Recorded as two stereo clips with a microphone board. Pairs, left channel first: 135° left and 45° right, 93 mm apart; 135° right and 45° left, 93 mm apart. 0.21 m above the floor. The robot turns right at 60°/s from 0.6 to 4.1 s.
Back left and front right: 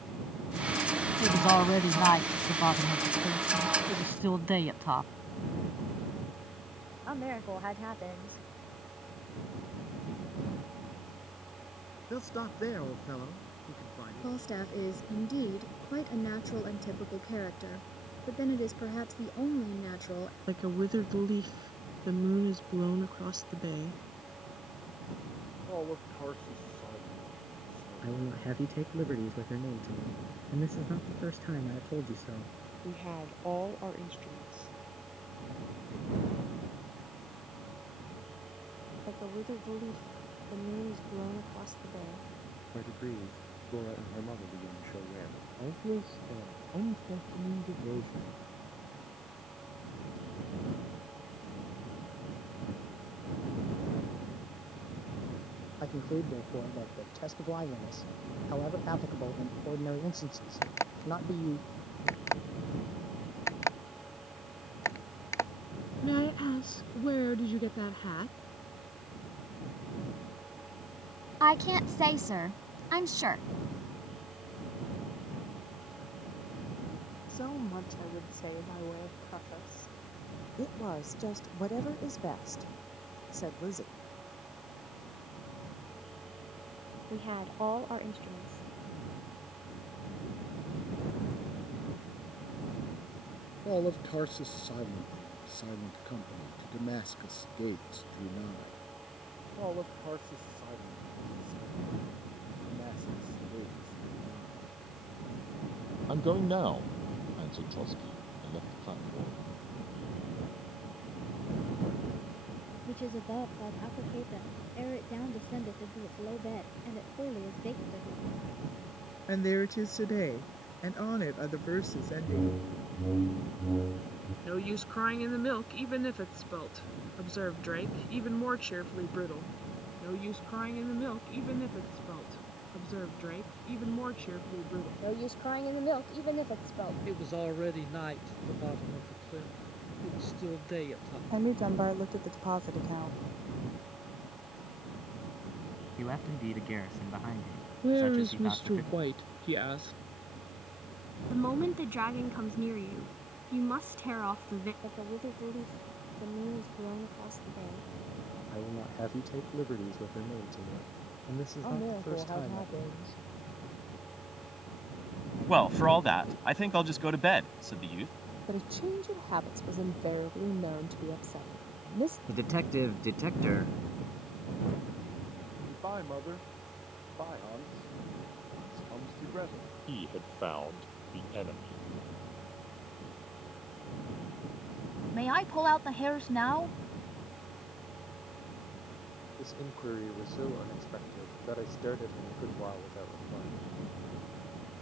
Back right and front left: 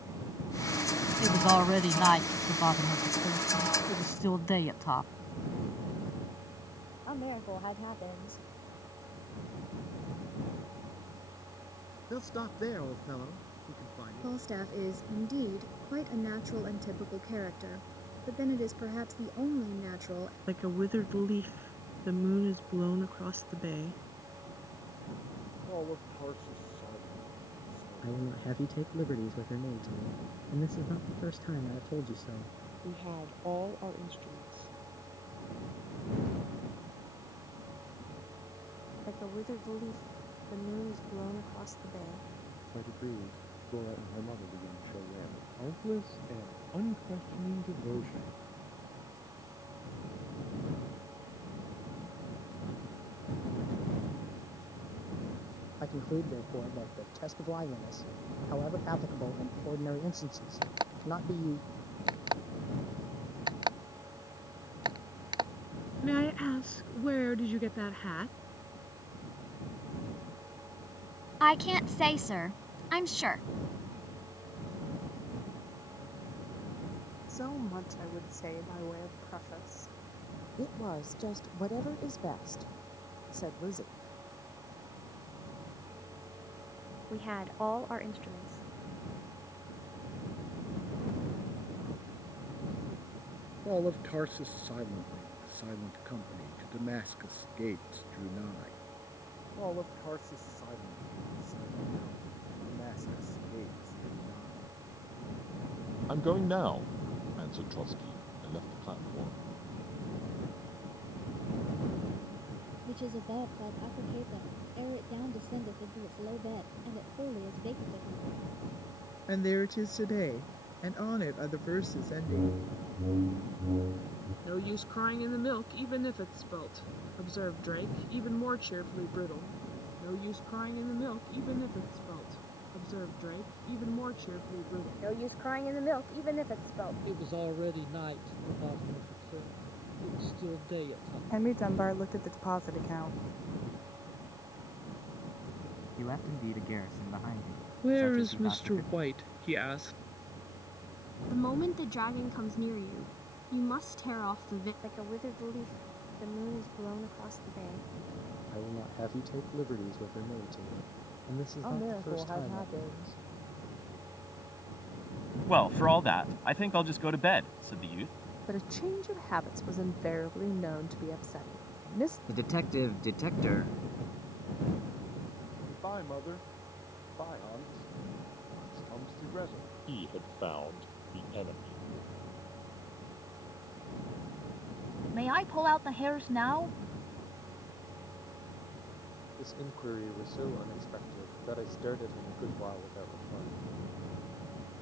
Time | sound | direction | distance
1.2 | a man speaking | 85° left | ?
7.1 | a woman speaking | 115° right | ?
12.1 | a man speaking | 175° right | ?
14.2 | a woman speaking | 95° left | ?
20.5 | a woman speaking | 15° right | ?
25.7 | a man speaking | 145° right | ?
28.0 | a man speaking | 105° right | ?
32.8 | a woman speaking | 35° left | ?
39.1 | a woman speaking | 80° right | ?
42.7 | a man speaking | 165° right | ?
45.6 | a man speaking | 55° right | ?
55.8 | a man speaking | straight behind | ?
60.6 | an alarm clock | 80° left | ?
66.0 | a woman speaking | 150° left | ?
71.4 | a woman speaking | 40° right | ?
77.3 | a woman speaking | 170° left | ?
80.6 | a woman speaking | 175° right | ?
87.1 | a woman speaking | 40° right | ?
93.7 | a man speaking | 115° left | ?
99.6 | a man speaking | 80° right | ?
106.1 | a man speaking | 30° right | ?
112.9 | a woman speaking | 60° left | ?
119.3 | a woman speaking | 175° right | ?
122.2 | a whoosh | 40° left | ?
124.5 | a woman speaking | 145° right | ?
130.0 | a woman speaking | 150° right | ?
135.0 | a woman speaking | 155° left | ?
137.1 | a man speaking | 45° left | ?
141.3 | a woman speaking | 65° right | ?
146.0 | a man speaking | 135° right | ?
147.8 | a woman speaking | 40° right | ?
151.3 | a woman speaking | 105° right | ?
154.8 | a woman speaking | 55° right | ?
158.5 | a man speaking | 175° right | ?
161.6 | a woman speaking | 125° left | ?
165.5 | a man speaking | 130° right | ?
168.5 | a woman speaking | 55° right | ?
172.3 | a man speaking | 95° right | ?
175.7 | a man speaking | 90° right | ?
179.9 | a man speaking | 140° right | ?
185.1 | a woman speaking | 85° left | ?
189.4 | a man speaking | 175° right | ?